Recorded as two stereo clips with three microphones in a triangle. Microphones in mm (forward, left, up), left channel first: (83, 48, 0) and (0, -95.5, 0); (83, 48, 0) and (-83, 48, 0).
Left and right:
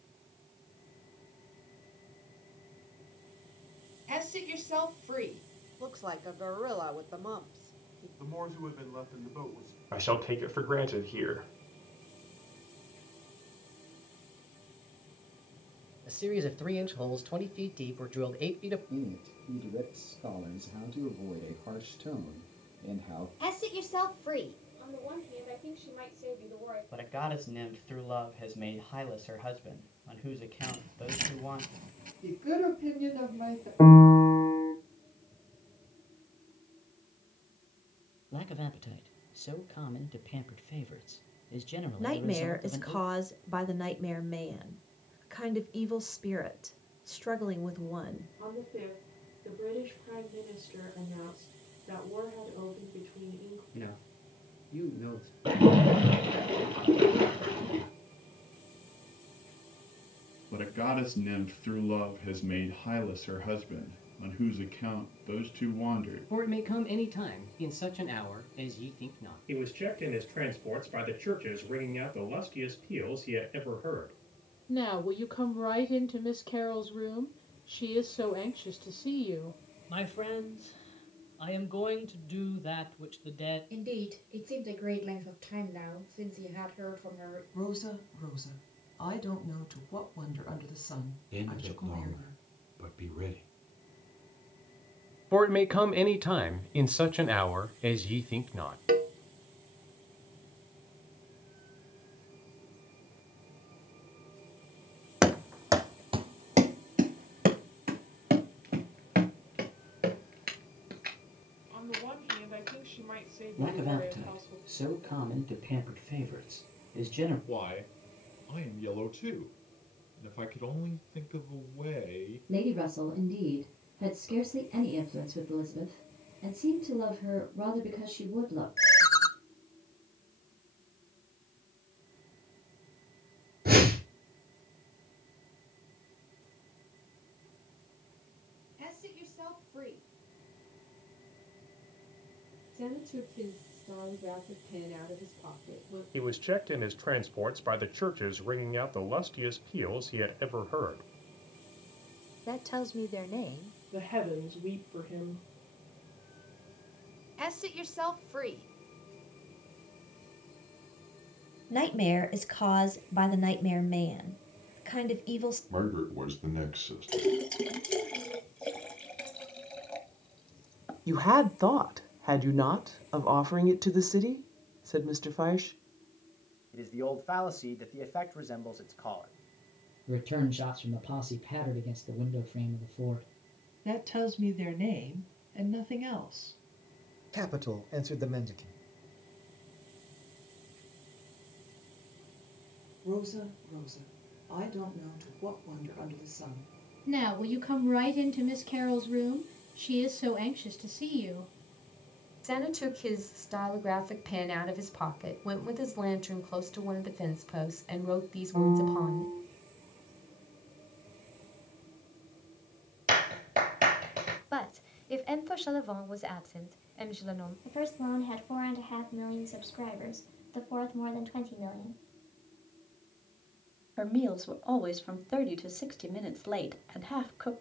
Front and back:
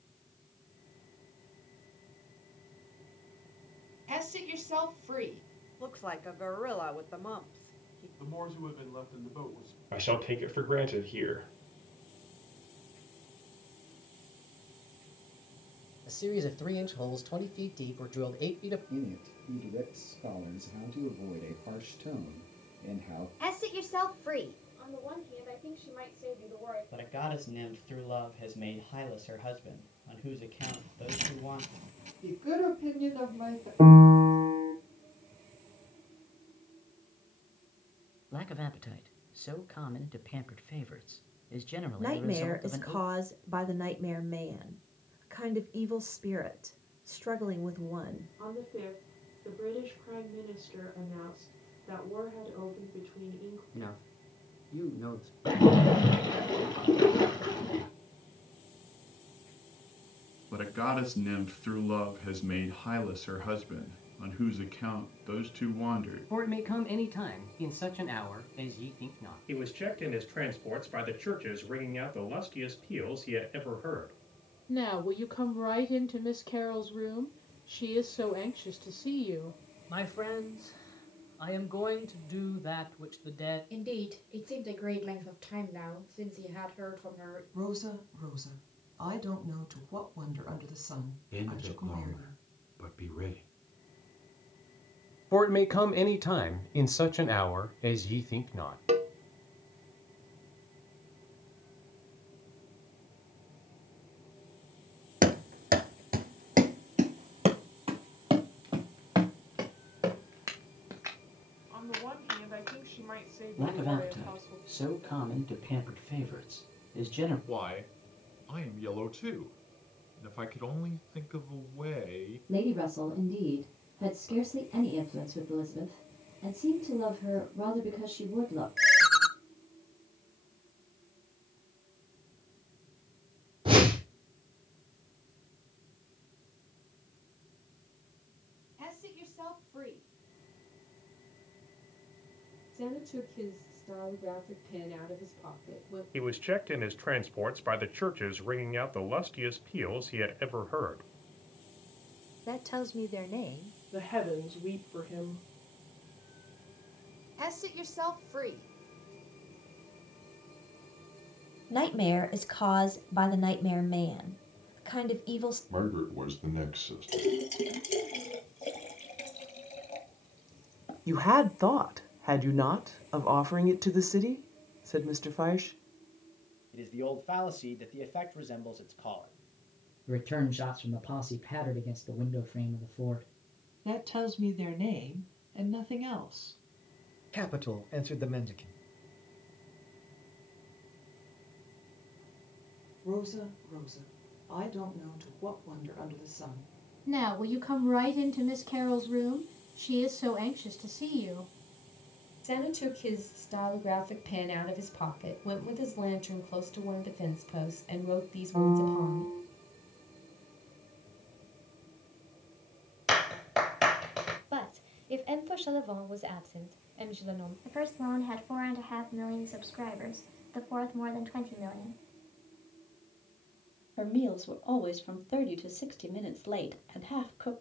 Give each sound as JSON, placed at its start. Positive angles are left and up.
{"t": 4.1, "sound": "a woman speaking", "azimuth_deg": -145, "distance_m": 2.5}
{"t": 5.8, "sound": "a woman speaking", "azimuth_deg": -75, "distance_m": 1.1}
{"t": 8.2, "sound": "a man speaking", "azimuth_deg": -55, "distance_m": 3.0}
{"t": 9.9, "sound": "a man speaking", "azimuth_deg": 170, "distance_m": 2.5}
{"t": 16.1, "sound": "a man speaking", "azimuth_deg": -45, "distance_m": 1.5}
{"t": 18.9, "sound": "a man speaking", "azimuth_deg": -160, "distance_m": 1.9}
{"t": 23.4, "sound": "a woman speaking", "azimuth_deg": 70, "distance_m": 1.2}
{"t": 24.8, "sound": "a woman speaking", "azimuth_deg": -75, "distance_m": 7.5}
{"t": 26.9, "sound": "a man speaking", "azimuth_deg": -25, "distance_m": 2.5}
{"t": 30.6, "sound": "a squeak", "azimuth_deg": -145, "distance_m": 0.5}
{"t": 32.2, "sound": "a woman speaking", "azimuth_deg": -130, "distance_m": 3.0}
{"t": 33.8, "sound": "a piano", "azimuth_deg": 125, "distance_m": 1.1}
{"t": 38.3, "sound": "a man speaking", "azimuth_deg": 80, "distance_m": 1.3}
{"t": 42.0, "sound": "a woman speaking", "azimuth_deg": 155, "distance_m": 0.9}
{"t": 48.4, "sound": "a woman speaking", "azimuth_deg": -105, "distance_m": 5.0}
{"t": 53.7, "sound": "a man speaking", "azimuth_deg": 65, "distance_m": 3.0}
{"t": 55.5, "sound": "a splash", "azimuth_deg": -65, "distance_m": 4.0}
{"t": 60.5, "sound": "a man speaking", "azimuth_deg": 85, "distance_m": 3.5}
{"t": 66.3, "sound": "a man speaking", "azimuth_deg": 75, "distance_m": 2.5}
{"t": 69.5, "sound": "a man speaking", "azimuth_deg": -95, "distance_m": 5.5}
{"t": 74.7, "sound": "a woman speaking", "azimuth_deg": 30, "distance_m": 1.1}
{"t": 79.9, "sound": "a man speaking", "azimuth_deg": 60, "distance_m": 1.5}
{"t": 83.7, "sound": "a woman speaking", "azimuth_deg": -95, "distance_m": 7.0}
{"t": 87.5, "sound": "a woman speaking", "azimuth_deg": 115, "distance_m": 4.5}
{"t": 91.3, "sound": "a man speaking", "azimuth_deg": -75, "distance_m": 4.0}
{"t": 95.3, "sound": "a man speaking", "azimuth_deg": -45, "distance_m": 1.1}
{"t": 98.9, "sound": "a cowbell", "azimuth_deg": -140, "distance_m": 0.6}
{"t": 105.2, "sound": "running footsteps", "azimuth_deg": 155, "distance_m": 0.9}
{"t": 111.7, "sound": "a woman speaking", "azimuth_deg": -110, "distance_m": 2.5}
{"t": 113.6, "sound": "a man speaking", "azimuth_deg": -100, "distance_m": 7.0}
{"t": 117.5, "sound": "a man speaking", "azimuth_deg": 85, "distance_m": 2.5}
{"t": 122.5, "sound": "a woman speaking", "azimuth_deg": -110, "distance_m": 5.5}
{"t": 128.8, "sound": "a ringtone", "azimuth_deg": 95, "distance_m": 0.6}
{"t": 133.7, "sound": "a whoosh", "azimuth_deg": -125, "distance_m": 3.0}
{"t": 138.8, "sound": "a woman speaking", "azimuth_deg": -105, "distance_m": 7.5}
{"t": 142.7, "sound": "a woman speaking", "azimuth_deg": -90, "distance_m": 6.5}
{"t": 146.1, "sound": "a man speaking", "azimuth_deg": -115, "distance_m": 0.9}
{"t": 152.5, "sound": "a woman speaking", "azimuth_deg": 30, "distance_m": 1.0}
{"t": 153.9, "sound": "a woman speaking", "azimuth_deg": -85, "distance_m": 6.5}
{"t": 157.4, "sound": "a woman speaking", "azimuth_deg": 165, "distance_m": 1.0}
{"t": 161.7, "sound": "a woman speaking", "azimuth_deg": 55, "distance_m": 1.5}
{"t": 165.7, "sound": "a man speaking", "azimuth_deg": -145, "distance_m": 2.5}
{"t": 167.1, "sound": "a splash", "azimuth_deg": -25, "distance_m": 1.5}
{"t": 171.1, "sound": "a woman speaking", "azimuth_deg": -140, "distance_m": 0.9}
{"t": 176.7, "sound": "a man speaking", "azimuth_deg": -5, "distance_m": 1.4}
{"t": 180.1, "sound": "a man speaking", "azimuth_deg": -75, "distance_m": 6.5}
{"t": 183.8, "sound": "a woman speaking", "azimuth_deg": -135, "distance_m": 2.0}
{"t": 187.3, "sound": "a man speaking", "azimuth_deg": -70, "distance_m": 1.1}
{"t": 193.0, "sound": "a woman speaking", "azimuth_deg": -100, "distance_m": 6.0}
{"t": 197.1, "sound": "a woman speaking", "azimuth_deg": -115, "distance_m": 3.0}
{"t": 202.4, "sound": "a woman speaking", "azimuth_deg": -35, "distance_m": 2.0}
{"t": 208.5, "sound": "a piano", "azimuth_deg": -135, "distance_m": 2.0}
{"t": 213.1, "sound": "a clap", "azimuth_deg": -90, "distance_m": 8.0}
{"t": 214.5, "sound": "a woman speaking", "azimuth_deg": 150, "distance_m": 1.4}
{"t": 217.7, "sound": "a woman speaking", "azimuth_deg": 100, "distance_m": 2.5}
{"t": 224.0, "sound": "a woman speaking", "azimuth_deg": -25, "distance_m": 2.0}